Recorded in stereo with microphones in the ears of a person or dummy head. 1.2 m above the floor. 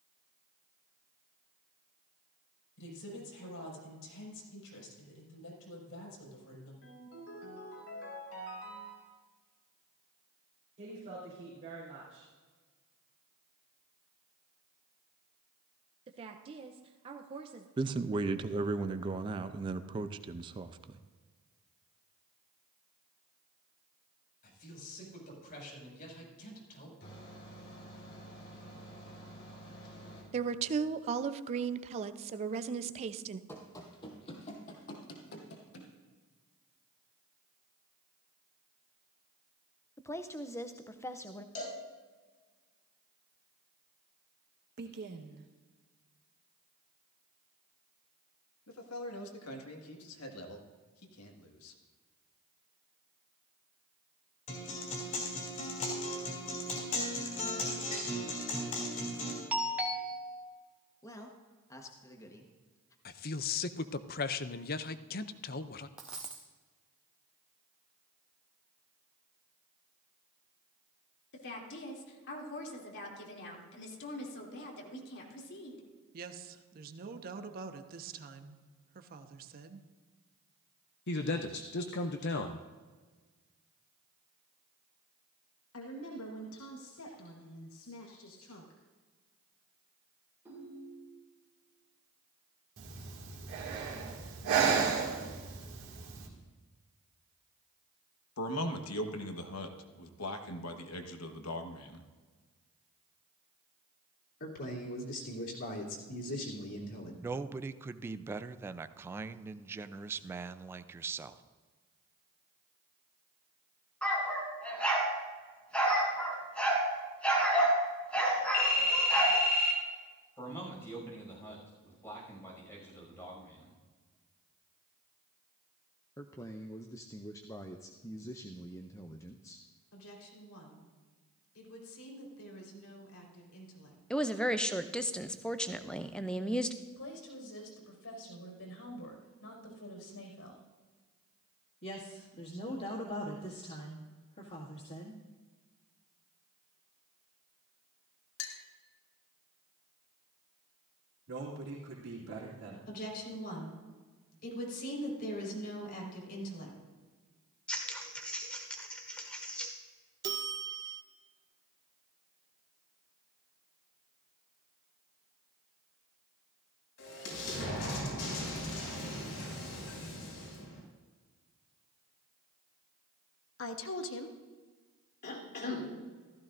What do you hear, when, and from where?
2.8 s a woman speaking: 70° left (ahead or behind), 6 m
6.8 s a ringtone: 80° left, 4.5 m
10.8 s a woman speaking: 40° right (ahead or behind), 3.5 m
16.1 s a woman speaking: 30° right (ahead or behind), 0.7 m
17.8 s a man speaking: 25° right (ahead or behind), 0.6 m
24.4 s a man speaking: 50° left (ahead or behind), 6 m
27.0 s a microwave: 55° left (ahead or behind), 4 m
30.3 s a woman speaking: 35° right (ahead or behind), 0.7 m
33.5 s running footsteps: 15° left (ahead or behind), 2.5 m; by 35.9 s 65° left (ahead or behind), 3 m
40.0 s a woman speaking: 15° left (ahead or behind), 0.6 m
41.5 s a cowbell: 50° left (ahead or behind), 5.5 m
44.8 s a woman speaking: 50° right (ahead or behind), 1.3 m
48.7 s a man speaking: 85° left, 1.9 m
54.5 s a guitar: 40° left (ahead or behind), 2.5 m
59.5 s a doorbell: 10° right (ahead or behind), 0.9 m
61.0 s a man speaking: 20° left (ahead or behind), 1.3 m
63.0 s a man speaking: 45° left (ahead or behind), 0.6 m
66.0 s a dropped coin: centre (ahead or behind), 0.5 m
71.3 s a woman speaking: 60° left (ahead or behind), 2.5 m
76.1 s a woman speaking: 50° right (ahead or behind), 1.0 m
81.1 s a man speaking: 60° left (ahead or behind), 0.6 m
85.7 s a woman speaking: 80° left, 1.4 m
90.5 s a ringtone: 15° right (ahead or behind), 5.5 m
92.8 s breathing: 60° right (ahead or behind), 2 m
98.4 s a man speaking: 85° left, 1.4 m
104.4 s a man speaking: 65° left (ahead or behind), 3 m
107.2 s a man speaking: 15° right (ahead or behind), 0.5 m
114.0 s a dog barking: 5° left (ahead or behind), 3 m
118.5 s a phone ringing: 55° left (ahead or behind), 3 m
120.4 s a man speaking: 15° left (ahead or behind), 6 m
126.2 s a man speaking: 15° left (ahead or behind), 0.6 m
129.9 s a woman speaking: 80° left, 4 m
134.1 s a woman speaking: 5° left (ahead or behind), 0.5 m
136.9 s a woman speaking: 85° left, 5.5 m
141.8 s a woman speaking: 40° left (ahead or behind), 2 m
148.4 s a clink: 80° left, 1.1 m
151.3 s a man speaking: 85° right, 2.5 m
152.9 s a woman speaking: 50° left (ahead or behind), 4.5 m
157.7 s scissors: 5° left (ahead or behind), 1.3 m
160.2 s a bell: 25° right (ahead or behind), 1.0 m
167.0 s an explosion: 75° left (ahead or behind), 6.5 m
173.6 s a woman speaking: 60° left (ahead or behind), 1.2 m
175.2 s a cough: 50° left (ahead or behind), 2.5 m